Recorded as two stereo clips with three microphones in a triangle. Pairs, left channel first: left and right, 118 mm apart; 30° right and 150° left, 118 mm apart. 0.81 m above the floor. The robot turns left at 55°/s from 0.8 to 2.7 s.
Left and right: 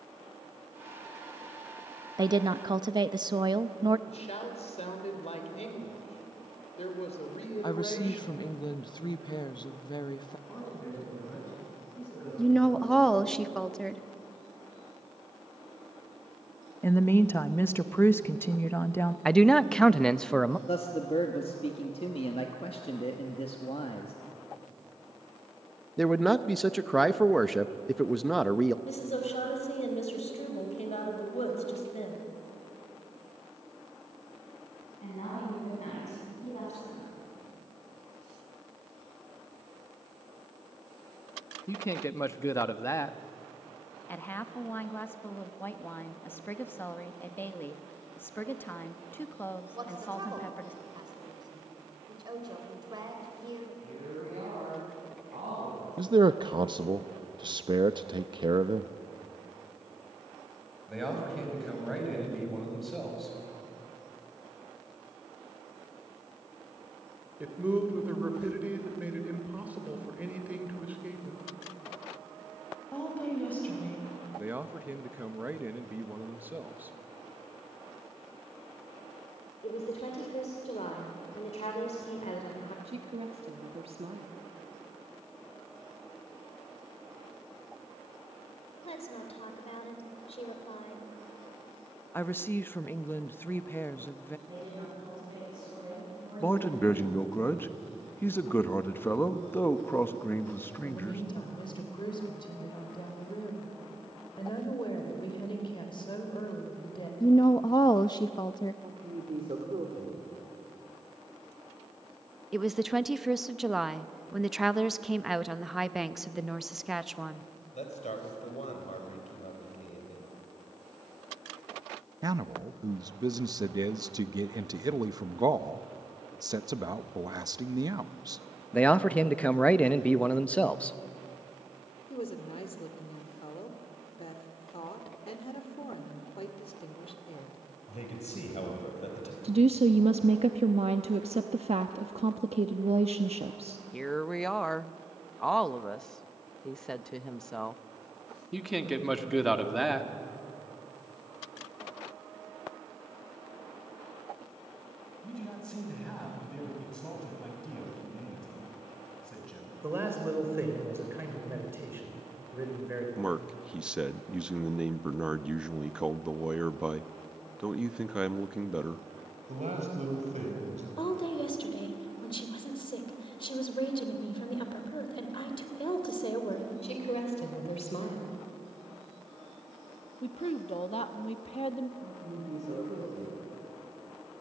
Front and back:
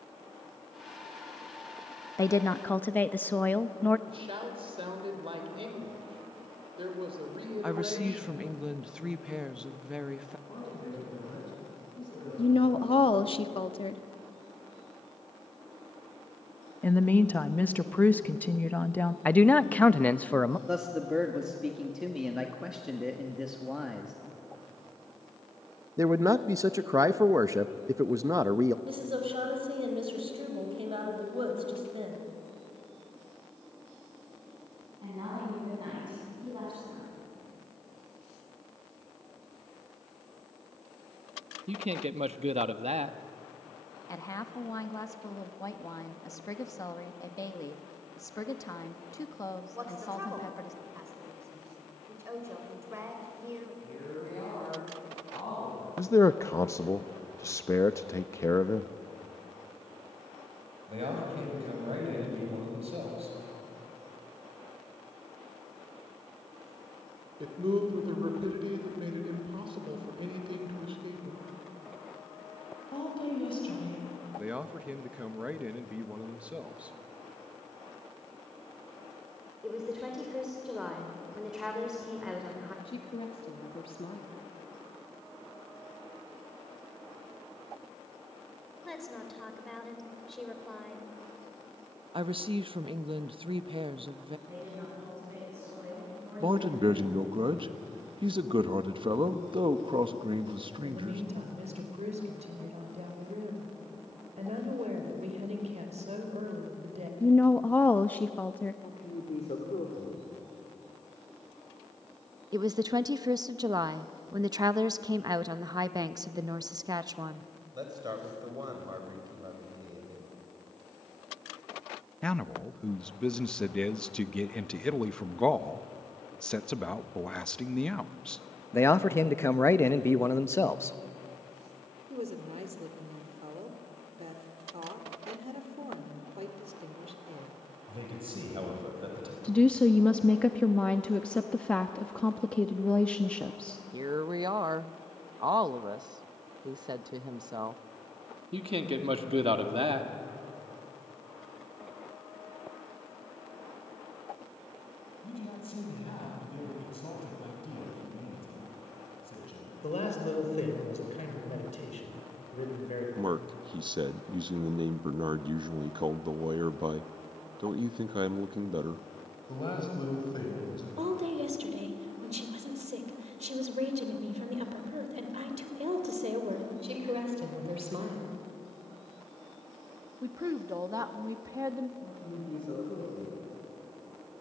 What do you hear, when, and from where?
2.2 s a woman speaking: 65° right, 0.7 m; by 4.0 s 95° right, 0.7 m
4.1 s a woman speaking: 115° left, 3.5 m
7.6 s a woman speaking: 70° left, 0.8 m
10.5 s a man speaking: 15° left, 9 m
12.4 s a woman speaking: 5° left, 1.0 m
16.8 s a woman speaking: 35° left, 0.8 m
19.2 s a man speaking: 15° left, 0.5 m
20.7 s a man speaking: 65° left, 1.5 m
26.0 s a man speaking: straight behind, 0.6 m
28.9 s a woman speaking: 110° left, 4 m
35.0 s a woman speaking: 105° left, 6.5 m
41.7 s a man speaking: 155° left, 0.8 m
44.1 s a woman speaking: 20° left, 1.4 m
49.7 s a woman speaking: 140° right, 4.5 m
53.8 s a woman speaking: 70° right, 7 m
56.0 s a man speaking: 80° right, 0.6 m
60.9 s a man speaking: straight behind, 6.5 m
67.4 s a man speaking: 165° right, 3 m
72.9 s a woman speaking: 15° left, 4 m
74.4 s a man speaking: 145° right, 1.1 m
79.6 s a woman speaking: 65° left, 2.5 m
82.8 s a woman speaking: 65° right, 1.4 m
88.8 s a woman speaking: 60° left, 3 m
92.1 s a woman speaking: 155° left, 0.6 m
94.5 s a woman speaking: 150° right, 9 m
96.4 s a man speaking: 155° left, 1.0 m
100.8 s a woman speaking: 135° left, 4 m
107.2 s a woman speaking: 40° left, 0.5 m
108.8 s a man speaking: 50° right, 3 m
112.5 s a woman speaking: 175° right, 0.7 m
117.7 s a man speaking: 95° left, 4 m
122.2 s a man speaking: 105° right, 0.7 m
128.7 s a man speaking: 20° left, 0.7 m
132.1 s a woman speaking: 125° left, 2 m
137.9 s a man speaking: 110° left, 3.5 m
139.4 s a woman speaking: 110° right, 0.8 m
143.9 s a woman speaking: 175° left, 0.5 m
148.5 s a man speaking: straight behind, 1.6 m
155.2 s a man speaking: 5° left, 5 m
159.8 s a man speaking: 20° right, 4 m
163.2 s a man speaking: 170° right, 0.6 m
169.5 s a man speaking: 80° right, 5 m
171.0 s a woman speaking: 135° left, 2.5 m
176.8 s a woman speaking: 120° left, 3 m
180.2 s a woman speaking: 95° left, 1.3 m
182.0 s a man speaking: 75° right, 9.5 m